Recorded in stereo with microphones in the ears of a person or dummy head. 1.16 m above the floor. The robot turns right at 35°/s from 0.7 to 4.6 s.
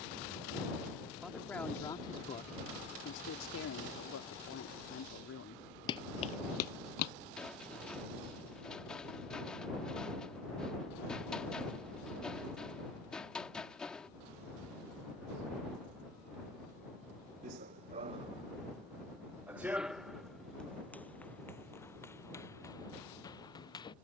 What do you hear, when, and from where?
1.2 s a man speaking: straight ahead; by 5.6 s 120° left
5.9 s running footsteps: 30° left (ahead or behind); by 7.1 s 65° left (ahead or behind)
7.4 s a rattle: 10° left (ahead or behind)
17.4 s running footsteps: 40° right (ahead or behind); by 23.9 s 20° left (ahead or behind)